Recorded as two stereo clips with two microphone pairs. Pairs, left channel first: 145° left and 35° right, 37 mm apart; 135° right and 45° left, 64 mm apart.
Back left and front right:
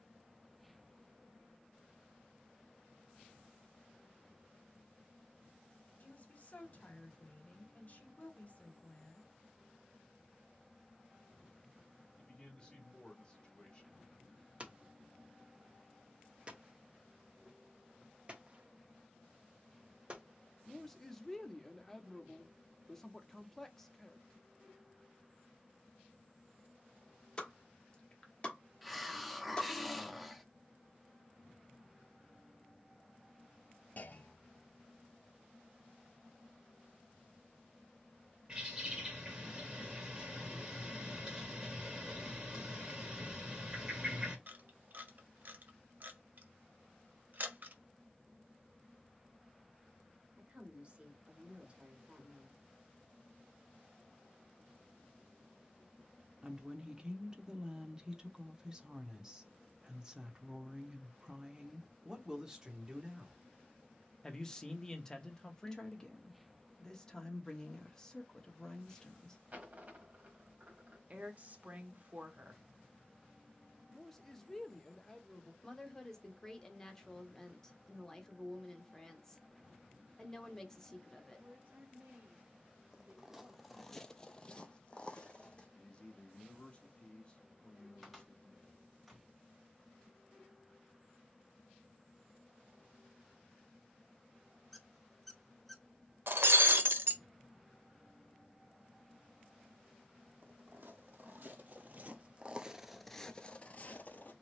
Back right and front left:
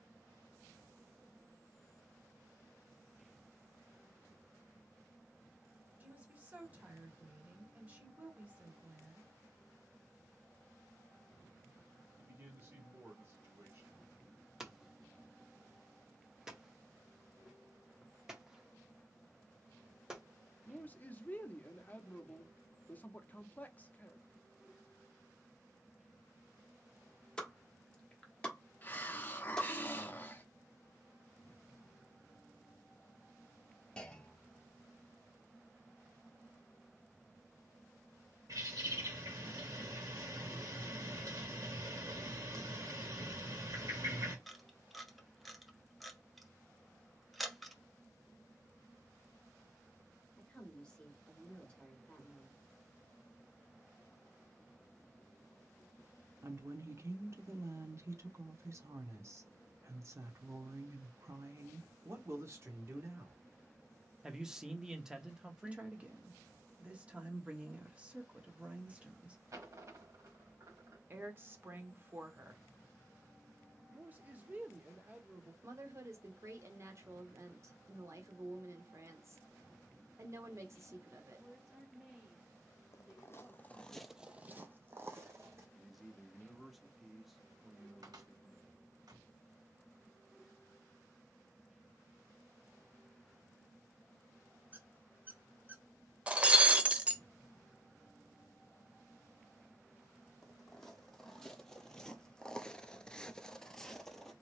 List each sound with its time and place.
6.0 s a woman speaking: 105° left, 1.5 m
12.2 s a man speaking: 85° left, 2.0 m
14.6 s hammering: 25° right, 1.0 m
20.6 s a man speaking: 145° right, 0.6 m
27.4 s a pop: 160° left, 1.1 m
28.8 s a hiss: 120° right, 0.6 m
34.0 s a clunk: 155° left, 0.7 m
38.5 s a bird: 30° left, 1.6 m
44.5 s a camera shutter: 45° right, 0.8 m
50.4 s a woman speaking: 65° right, 1.6 m
56.4 s a woman speaking: 30° left, 0.9 m
62.0 s a man speaking: 30° left, 1.2 m
64.2 s a man speaking: 105° left, 0.8 m
65.7 s a woman speaking: 90° left, 1.1 m
69.5 s a dropped coin: 10° left, 1.2 m
71.1 s a woman speaking: straight ahead, 1.0 m
73.9 s a man speaking: 75° left, 1.0 m
75.6 s a woman speaking: 70° left, 1.1 m
81.3 s a woman speaking: 30° right, 0.9 m
82.9 s footsteps: 105° right, 0.9 m; by 85.7 s 85° left, 1.4 m
85.8 s a man speaking: 130° left, 0.8 m
88.0 s a cupboard door: 55° left, 1.3 m
94.7 s a squeak: 60° left, 0.6 m
96.3 s breaking glass: 25° right, 0.6 m
100.4 s footsteps: 50° right, 1.5 m; by 104.3 s 140° left, 0.8 m